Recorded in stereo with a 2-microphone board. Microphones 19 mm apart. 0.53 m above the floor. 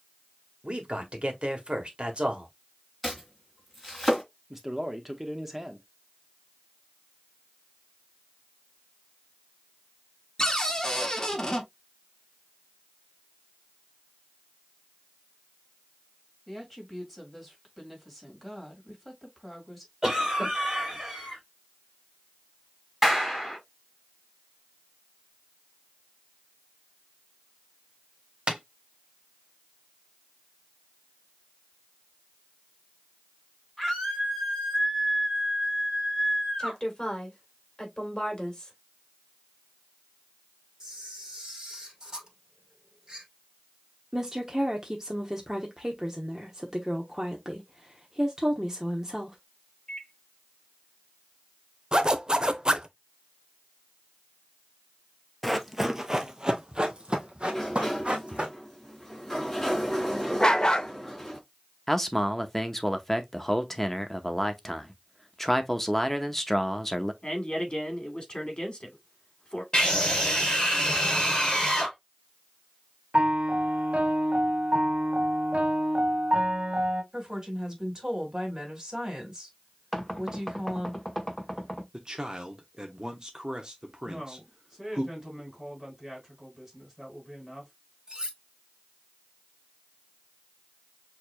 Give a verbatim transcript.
We've got to get there first, that's all. Mister Lorry took it in his hand. The attributes of this beneficent God reflect the progress Chapter five, at Bombardas. Mister Kara keeps some of his private papers in there, said the girl quietly. He has told me so himself. How small a things will affect the whole tenor of a lifetime. Trifles lighter than straws are... And yet again it was turned against him. For... Her fortune has been told by men of science. What do you call him? The child at once caressed the prince. No, say who... a gentleman called on theatrical business. That will be enough.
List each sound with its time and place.
0.6 s a man speaking: 65° right (ahead or behind), 1.5 m
3.0 s chopping: 5° left (ahead or behind), 2.5 m
4.5 s a man speaking: 20° right (ahead or behind), 0.9 m
10.4 s a cupboard door: 25° left (ahead or behind), 1.1 m
16.5 s a woman speaking: centre (ahead or behind), 2.5 m
20.0 s a cough: 15° right (ahead or behind), 2.5 m
23.0 s a clap: centre (ahead or behind), 3.5 m
28.5 s tapping: 60° right (ahead or behind), 2.0 m
33.8 s a scream: centre (ahead or behind), 4.5 m
36.6 s a woman speaking: 30° left (ahead or behind), 2 m
40.8 s a camera shutter: 35° right (ahead or behind), 1.8 m
44.1 s a woman speaking: 25° right (ahead or behind), 0.9 m
49.9 s a microwave: 50° left (ahead or behind), 0.6 m
51.9 s a zipper: 40° right (ahead or behind), 0.6 m
55.4 s running footsteps: 5° left (ahead or behind), 0.7 m; by 58.5 s 60° right (ahead or behind), 2 m
57.5 s a sliding door: 10° left (ahead or behind), 3 m
60.4 s a dog barking: 40° left (ahead or behind), 0.6 m
61.9 s a man speaking: 10° left (ahead or behind), 0.7 m
67.2 s a man speaking: 40° left (ahead or behind), 1.7 m
69.7 s a scream: 30° left (ahead or behind), 2.5 m
73.1 s a piano: 70° right (ahead or behind), 0.6 m
77.1 s a woman speaking: 35° right (ahead or behind), 2 m
79.9 s knocking: 10° left (ahead or behind), 0.9 m
81.9 s a man speaking: 35° right (ahead or behind), 0.8 m
84.0 s a woman speaking: 5° right (ahead or behind), 3 m
88.1 s cutlery clinking: 45° right (ahead or behind), 1.9 m